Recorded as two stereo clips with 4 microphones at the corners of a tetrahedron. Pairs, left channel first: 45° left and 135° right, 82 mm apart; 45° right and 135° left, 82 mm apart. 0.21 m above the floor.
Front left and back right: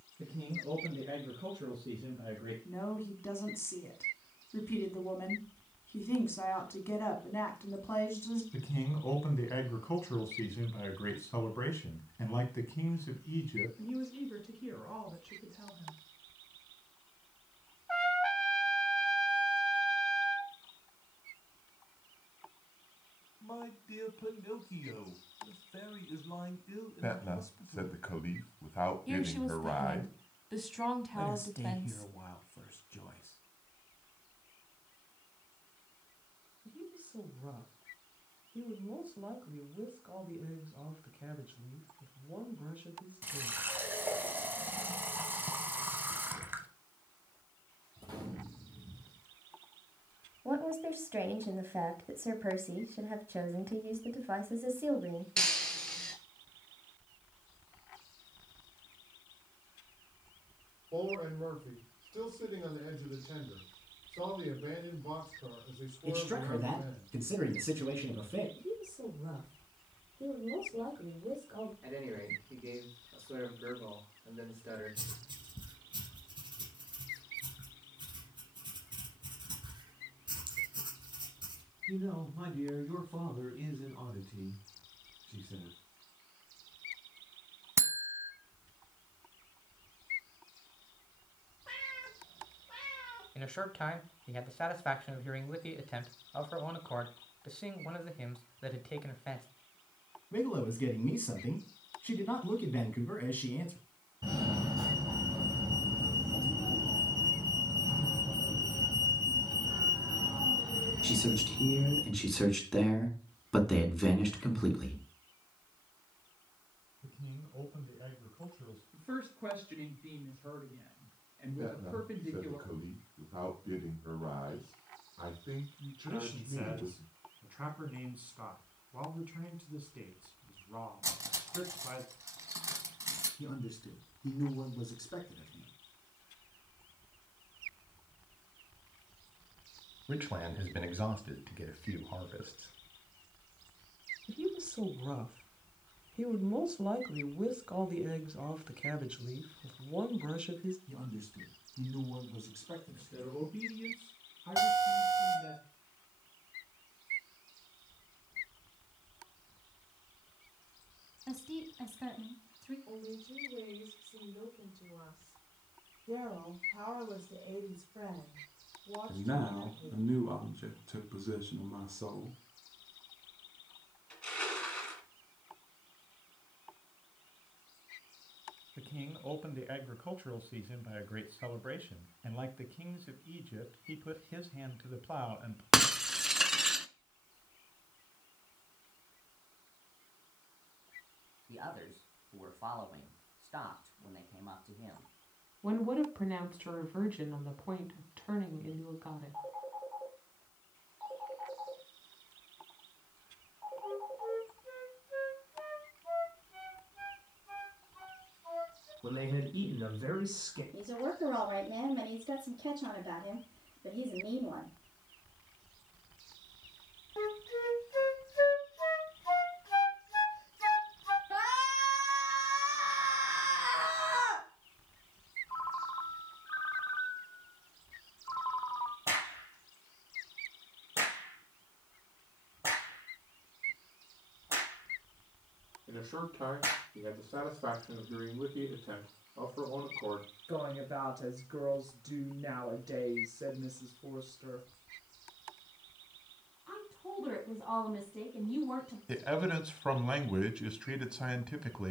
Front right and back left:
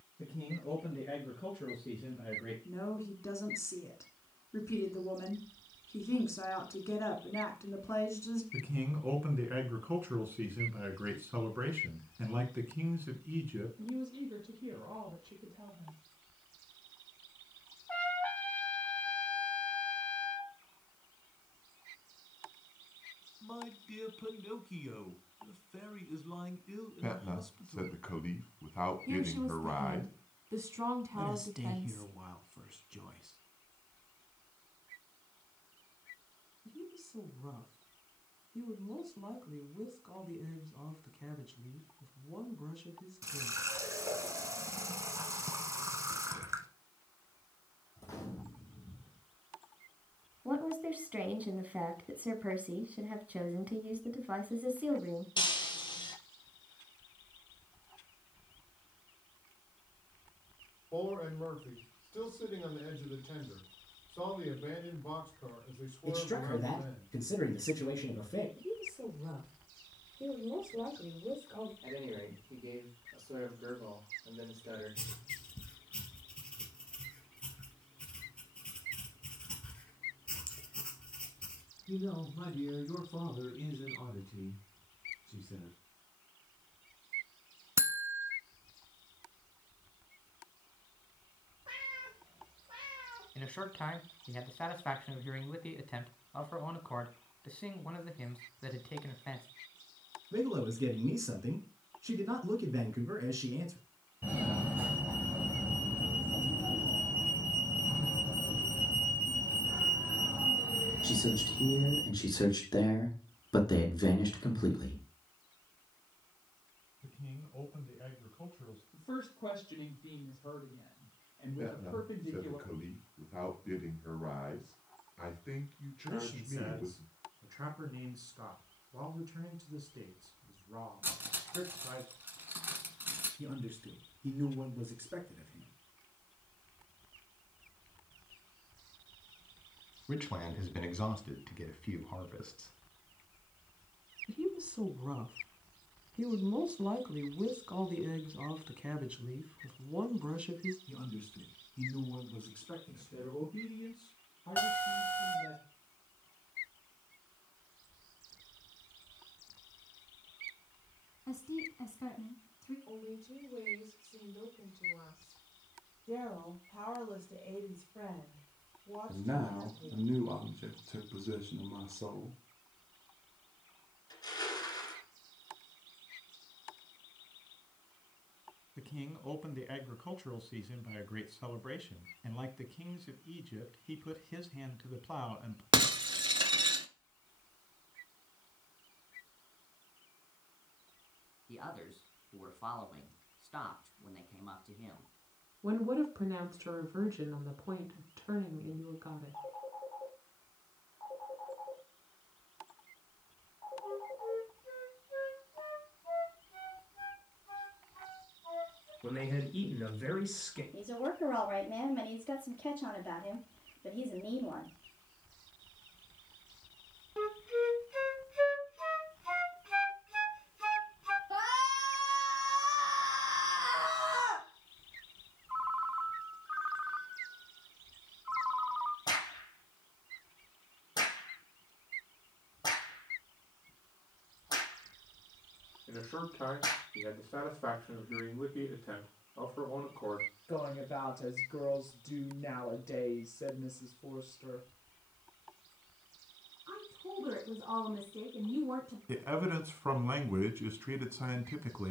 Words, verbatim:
The king opened the agricultural season, I agree. No, he doesn't see it, repeated the woman. He thinks I ought to get up and act in the plays as... The king opened the agricultural season by a great celebration, and like the kings of Egypt... And he was eager to hear all that she could tell him. My dear Pinocchio, the fairy is lying ill in Betna, the hospital, said the caliph, without here giving her ride. The strong tower of defense. Stay here a while first, Joyce. If he was so rough, he would most likely whisk all the eggs off the cabbage leaf with one brush of his tail. What was there strange in the fact that Sir Percy should have chosen to use the device as a seal ring? Fuller and Murphy, still sitting on the edge of the tender, saw the abandoned boxcar as they swerved. It struck her that, considering the situation of affairs, he was so rough, he would most likely whisk all... At any rate, he gave a sort of gurgle and then stuttered. You know, my dear, your father is an oddity, she said. In a short time, she had the satisfaction of hearing Wiki attempt, of her own accord, to sing one of the hymns that had taken offense. Bigelow is getting me something. She did not look at Vancouver as she answered. She searched here and she searched there, but they had vanished completely. The king opened the agricultural... The first questioning theme is heard again, and with Betna, a perpendicular... said the caliph, without bidding her rise. I think you charged me with... A trapper named Scott, while returning to the States, was robbed, stripped by... He understood. He knew what was expected of him. Richland has been exhausted to get a few harvests. If he was so rough, he would most likely whisk all the eggs off the cabbage leaf with one brush of his... He understood. He knew what was expected. Instead of obedience, I received from that. As deep as certain, three... Only two ways seemed open to us. Darrow, powerless to aid his friend, and now, a new object took possession of my soul. The king opened the agricultural season by a great celebration, and like the kings of Egypt, he put his hand to the plow and... The others, who were following, stopped when they came up to him. One would have pronounced her a virgin on the point of turning into a goddess. When they had eaten a very sca- He's a worker all right, man, but he's got some catch on about him, but he's a mean one. In a short time, he had the satisfaction of hearing Wiki attempt, of her own accord. Going about as girls do nowadays, said Missus Forster. I told her it was all a mistake and you weren't to... The evidence from language is treated scientifically.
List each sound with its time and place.
0.2 s a man speaking: 90° right, 4 m; by 2.5 s 125° right, 2.5 m
2.6 s a woman speaking: 5° right, 1.9 m
8.5 s a man speaking: 85° left, 2.0 m
13.8 s a woman speaking: 140° left, 3 m
17.9 s a trumpet: 35° right, 1.2 m
23.4 s a man speaking: 40° left, 1.3 m
27.0 s a man speaking: 10° left, 1.3 m
29.1 s a woman speaking: 135° left, 1.2 m
31.1 s a man speaking: 60° left, 1.2 m
36.6 s a woman speaking: 130° right, 1.4 m
43.2 s a running tap: 170° left, 1.0 m
48.0 s a gunshot: 100° right, 2 m
50.5 s a woman speaking: 170° right, 1.4 m
55.4 s breaking glass: 35° right, 1.4 m
60.9 s a man speaking: 110° right, 5.5 m
66.0 s a man speaking: 80° right, 3 m
68.6 s a woman speaking: 145° right, 4 m
71.8 s a man speaking: 165° left, 4 m
75.0 s writing: 125° right, 2 m
81.9 s a man speaking: 80° right, 2 m
87.8 s a buzzer: straight behind, 1.0 m
91.7 s a cat meowing: 125° left, 2 m
93.3 s a man speaking: 15° right, 1.1 m
100.3 s a man speaking: 105° left, 1.8 m
104.2 s a fire alarm: 165° right, 4.5 m
111.0 s a man speaking: 40° right, 3 m
117.0 s a man speaking: 110° right, 5.5 m
118.9 s a woman speaking: 65° right, 4 m
121.6 s a man speaking: 130° right, 3 m
126.0 s a man speaking: 160° left, 2.5 m
131.0 s cutlery clinking: 170° right, 1.1 m
133.4 s a man speaking: 75° left, 2 m
140.1 s a man speaking: 105° right, 1.4 m
144.3 s a woman speaking: 175° left, 1.0 m
150.9 s a man speaking: 110° right, 2 m
152.9 s a man speaking: 70° right, 3.5 m
154.6 s an alarm: 110° right, 1.9 m
161.3 s a woman speaking: 50° right, 1.2 m
162.9 s a woman speaking: 100° right, 4.5 m
166.1 s a woman speaking: 110° right, 5 m
169.1 s a man speaking: straight behind, 3 m
174.1 s crushing: 30° right, 2 m
178.8 s a man speaking: 140° right, 1.0 m
185.7 s breaking glass: 140° left, 0.5 m
191.5 s a man speaking: 130° right, 1.5 m
195.6 s a woman speaking: 160° left, 1.9 m
199.3 s a phone ringing: 55° right, 3.5 m
203.8 s a flute: 45° right, 4 m
209.0 s a man speaking: 135° right, 3 m
210.7 s a woman speaking: 115° right, 5 m
217.2 s a flute: 60° left, 0.6 m
221.3 s a shout: 170° left, 4.5 m
225.5 s a ringtone: 65° left, 0.7 m
229.1 s a crack: 80° right, 4 m
235.9 s a man speaking: 110° right, 5 m
240.5 s a woman speaking: 95° right, 3 m
246.7 s a woman speaking: 150° left, 2 m
249.1 s a man speaking: 155° left, 1.1 m